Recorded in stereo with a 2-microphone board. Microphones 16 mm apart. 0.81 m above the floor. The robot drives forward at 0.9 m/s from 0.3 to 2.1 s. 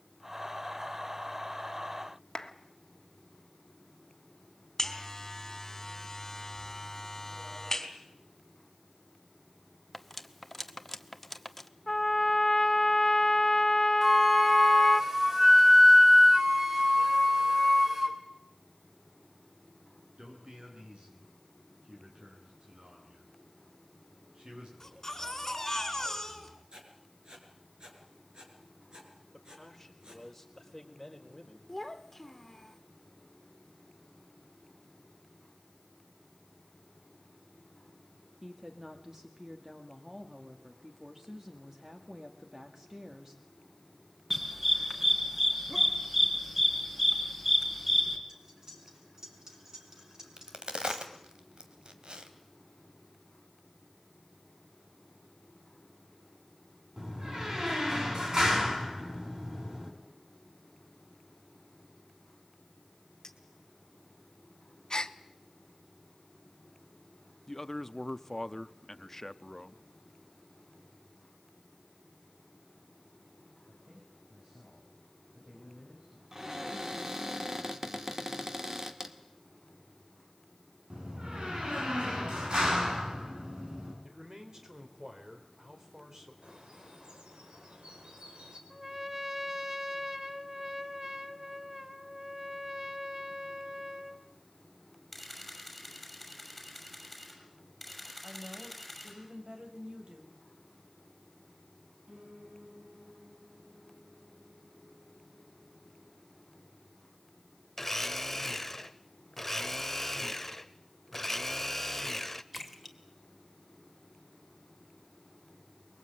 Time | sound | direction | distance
2.4 | a clap | 45° left (ahead or behind) | 1.5 m
4.8 | a buzzer | 25° left (ahead or behind) | 3 m
9.9 | cutlery clinking | 10° left (ahead or behind) | 1.0 m
11.9 | a trumpet | 35° left (ahead or behind) | 0.6 m
14.0 | a flute | 20° right (ahead or behind) | 3.5 m
20.2 | a man speaking | 70° right (ahead or behind) | 9.5 m
24.8 | a baby crying | 25° left (ahead or behind) | 4.5 m
26.7 | writing | 60° right (ahead or behind) | 5 m
29.3 | a man speaking | 5° left (ahead or behind) | 4 m
31.7 | a child speaking | 15° left (ahead or behind) | 1.3 m
38.4 | a woman speaking | 25° right (ahead or behind) | 1.8 m
44.3 | a dog barking | 15° right (ahead or behind) | 4 m
48.3 | cutlery clinking | 40° right (ahead or behind) | 5.5 m
50.4 | a crack | 80° right | 2 m
57.0 | a door slam | 45° right (ahead or behind) | 6.5 m
63.2 | a clink | 35° left (ahead or behind) | 3 m
64.9 | a gasp | 50° left (ahead or behind) | 1.0 m
67.5 | a man speaking | 20° left (ahead or behind) | 0.9 m
73.7 | a man speaking | 50° right (ahead or behind) | 6.5 m
76.3 | a cupboard door | 30° right (ahead or behind) | 1.8 m
80.9 | a door slam | 85° right | 6.5 m
84.0 | a man speaking | 30° right (ahead or behind) | 3.5 m
86.4 | a bird | 70° right (ahead or behind) | 4 m
88.7 | a trumpet | 20° right (ahead or behind) | 1.6 m
95.1 | a camera shutter | 5° left (ahead or behind) | 6.5 m
98.2 | a woman speaking | 70° right (ahead or behind) | 4 m
102.1 | a piano | 85° right | 7 m
107.8 | a blender | 10° left (ahead or behind) | 0.8 m
112.5 | a splash | 5° right (ahead or behind) | 2.5 m